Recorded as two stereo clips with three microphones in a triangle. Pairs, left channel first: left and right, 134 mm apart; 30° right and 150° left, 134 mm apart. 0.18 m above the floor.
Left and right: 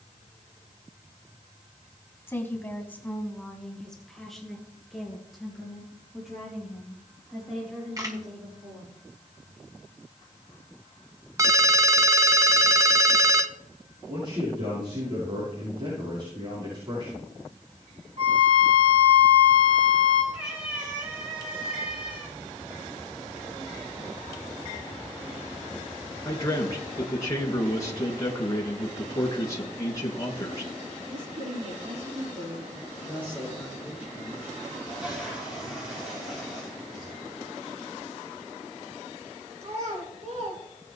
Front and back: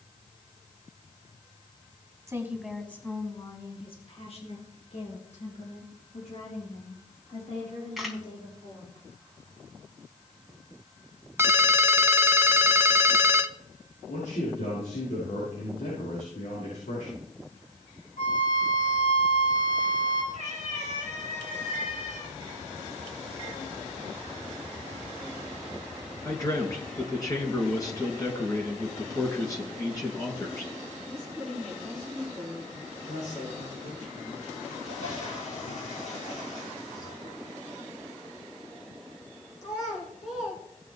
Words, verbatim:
Sankey Barrett's own longing, his passionate Gaelic temperament, were driving him, as they had driven him the day before. What she had done seemed to her indecorous beyond expression. I dreamt that the chamber was still decorated with the portraits of ancient authors.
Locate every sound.
2.3 s a woman speaking: 135° left, 1.3 m; by 9.0 s 5° right, 8 m
8.0 s a camera shutter: 120° right, 1.9 m
11.4 s a ringtone: 145° right, 0.6 m
14.1 s a man speaking: 35° right, 6 m
18.2 s a violin: 50° right, 4 m
20.3 s a cat meowing: 10° right, 6 m
26.2 s a man speaking: 30° left, 2.5 m
31.1 s a woman speaking: 115° right, 5 m
33.1 s a man speaking: 15° right, 7.5 m
34.8 s a toilet flushing: 5° right, 6.5 m
39.6 s a child speaking: 55° right, 3.5 m